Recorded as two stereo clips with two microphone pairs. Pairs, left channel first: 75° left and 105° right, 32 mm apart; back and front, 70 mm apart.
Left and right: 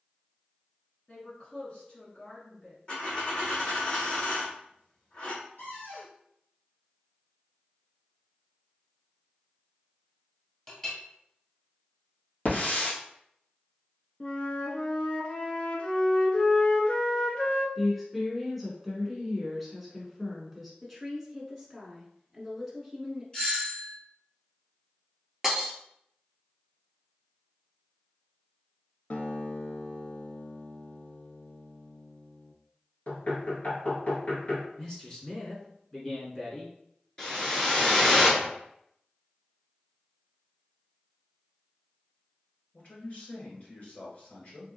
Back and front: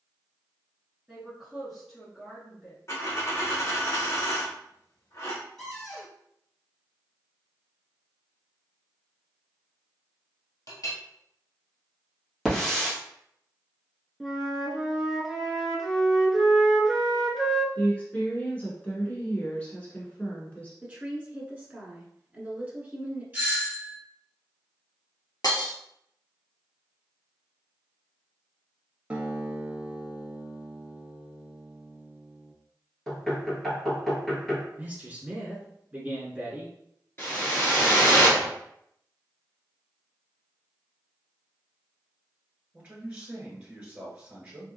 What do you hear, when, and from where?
1.1 s a woman speaking: 80° left, 1.6 m
2.9 s a dropped coin: 130° left, 1.5 m
5.6 s a cupboard door: 95° left, 1.9 m
10.7 s a clink: 145° left, 1.5 m
12.4 s a hiss: 95° left, 1.9 m
14.2 s a flute: 80° left, 0.7 m
17.8 s a woman speaking: 170° left, 1.1 m
20.8 s a woman speaking: 5° left, 1.1 m
23.3 s a doorbell: 35° left, 1.7 m
25.4 s breaking glass: 170° left, 0.9 m
29.1 s a guitar: 65° left, 0.6 m
33.1 s knocking: 90° left, 1.5 m
34.8 s a man speaking: 35° left, 1.3 m
37.2 s a whoosh: 130° left, 1.4 m
42.7 s a man speaking: 60° left, 1.8 m